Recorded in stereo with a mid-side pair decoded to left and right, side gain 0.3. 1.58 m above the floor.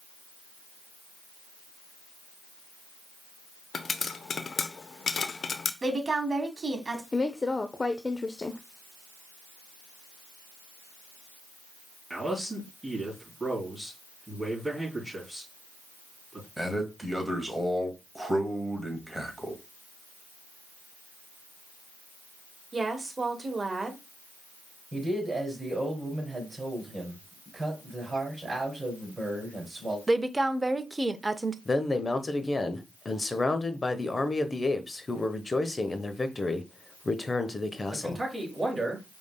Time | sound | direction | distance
3.7 | a pop | 55° left | 0.6 m
5.8 | a woman speaking | 40° right | 1.5 m
7.1 | a woman speaking | 35° left | 0.5 m
12.1 | a man speaking | 10° right | 3 m
16.6 | a man speaking | straight ahead | 2 m
22.7 | a woman speaking | 40° right | 1.5 m
24.9 | a man speaking | 25° right | 3.5 m
30.1 | a woman speaking | 25° right | 0.7 m
31.6 | a man speaking | 35° left | 0.9 m
37.9 | a man speaking | 30° right | 3 m